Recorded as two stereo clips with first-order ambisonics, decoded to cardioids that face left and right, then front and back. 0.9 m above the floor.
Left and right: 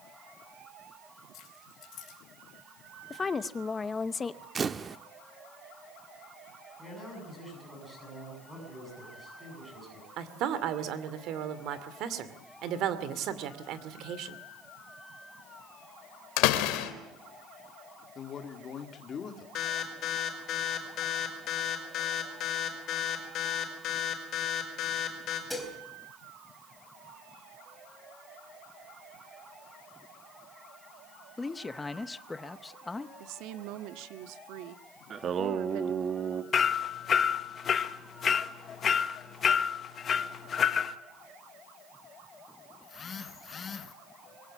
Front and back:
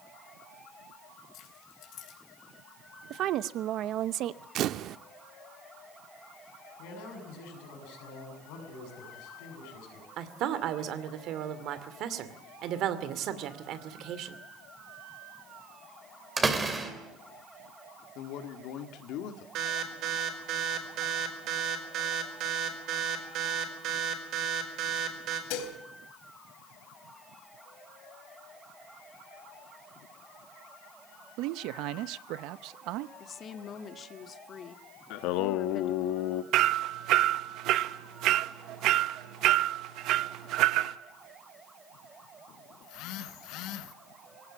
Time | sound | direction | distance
1.3 | keys jangling | 45° left | 4 m
3.1 | a woman speaking | 155° left | 0.8 m
4.5 | a camera shutter | 155° right | 0.5 m
6.8 | a man speaking | 10° right | 7 m
10.2 | a woman speaking | 135° right | 2.5 m
16.4 | a door slam | 100° left | 2.5 m
18.1 | a man speaking | 30° left | 2 m
19.6 | an alarm | 140° left | 5 m
25.5 | dishes clattering | 5° left | 3.5 m
31.4 | a man speaking | 165° left | 0.7 m
33.2 | a woman speaking | 60° right | 1.3 m
35.1 | singing | 25° right | 0.9 m
36.5 | hammering | 150° left | 0.8 m
42.8 | a phone buzzing | 25° left | 1.1 m